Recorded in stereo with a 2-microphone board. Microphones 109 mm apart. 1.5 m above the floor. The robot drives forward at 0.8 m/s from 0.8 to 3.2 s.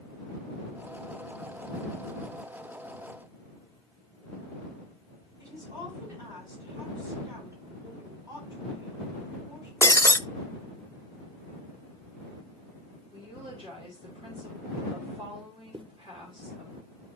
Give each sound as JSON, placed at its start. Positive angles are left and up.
{"t": 5.4, "sound": "a woman speaking", "side_deg": -35, "distance_m": 6.5}
{"t": 9.8, "sound": "breaking glass", "side_deg": 25, "distance_m": 0.6}
{"t": 13.1, "sound": "a woman speaking", "side_deg": -55, "distance_m": 5.0}
{"t": 15.7, "sound": "a zipper", "side_deg": -55, "distance_m": 0.8}